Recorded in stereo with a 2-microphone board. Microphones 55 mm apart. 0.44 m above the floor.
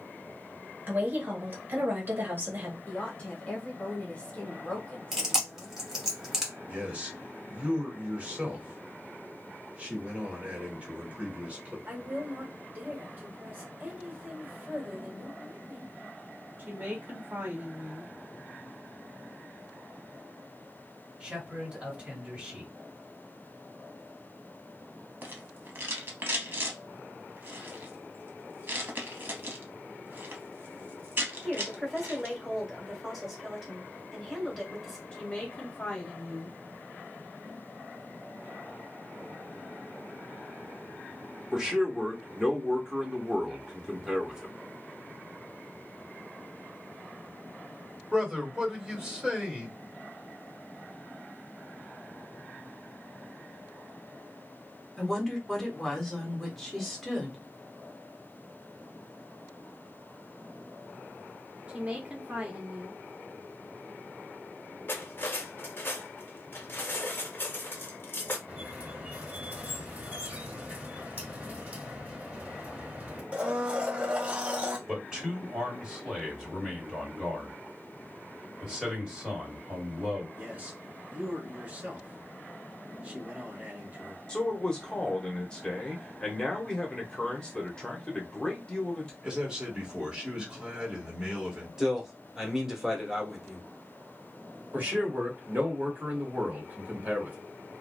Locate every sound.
0.9 s a woman speaking: 40° right (ahead or behind), 1.3 m
2.9 s a woman speaking: 30° left (ahead or behind), 0.9 m
5.1 s chewing: 10° right (ahead or behind), 1.0 m
6.7 s a man speaking: 25° right (ahead or behind), 1.2 m
11.9 s a woman speaking: 35° right (ahead or behind), 1.4 m
16.6 s a woman speaking: 40° right (ahead or behind), 1.1 m
21.2 s a man speaking: 20° right (ahead or behind), 1.9 m
25.2 s a rattle: 40° right (ahead or behind), 0.7 m
31.4 s a woman speaking: centre (ahead or behind), 1.2 m
35.1 s a woman speaking: 20° left (ahead or behind), 0.8 m
41.5 s a man speaking: 10° right (ahead or behind), 0.8 m
48.1 s a man speaking: 15° right (ahead or behind), 1.7 m
55.0 s a woman speaking: 5° left (ahead or behind), 1.1 m
61.7 s a woman speaking: 25° right (ahead or behind), 0.7 m
64.9 s cutlery clinking: 45° left (ahead or behind), 0.6 m
68.5 s a squeak: 25° right (ahead or behind), 1.5 m
73.3 s a blender: 20° right (ahead or behind), 0.6 m
74.9 s a man speaking: 15° right (ahead or behind), 1.8 m
80.4 s a man speaking: 30° right (ahead or behind), 1.0 m
84.3 s a man speaking: 20° left (ahead or behind), 0.7 m
89.2 s a man speaking: 15° right (ahead or behind), 1.3 m
91.8 s a man speaking: 5° right (ahead or behind), 0.9 m
94.7 s a man speaking: 30° right (ahead or behind), 1.3 m